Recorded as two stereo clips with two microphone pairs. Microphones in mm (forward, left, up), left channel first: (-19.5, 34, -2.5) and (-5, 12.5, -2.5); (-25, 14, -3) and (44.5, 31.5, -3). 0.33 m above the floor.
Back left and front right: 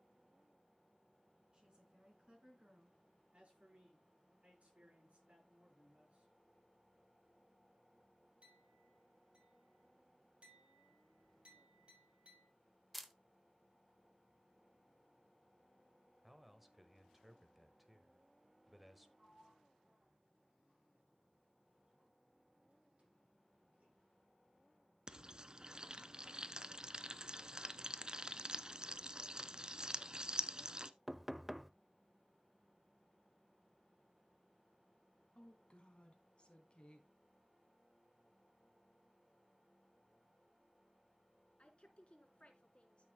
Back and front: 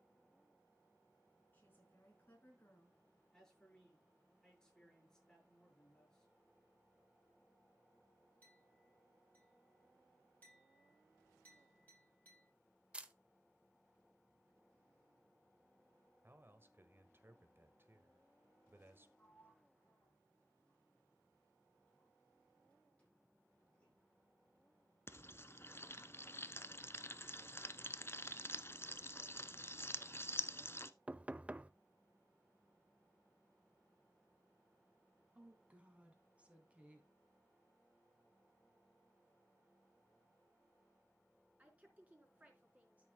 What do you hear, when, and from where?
1.5 s a woman speaking: 110° right, 4 m
3.3 s a man speaking: 85° right, 7 m
8.4 s a clink: 100° right, 8.5 m
12.9 s a camera shutter: 30° left, 1.0 m
16.2 s a man speaking: 25° left, 1.4 m
19.2 s a sliding door: 95° right, 7.5 m
25.1 s frying: 115° right, 0.5 m
31.1 s knocking: 15° left, 0.5 m
35.4 s a woman speaking: 80° left, 3 m
41.6 s a woman speaking: 80° left, 4 m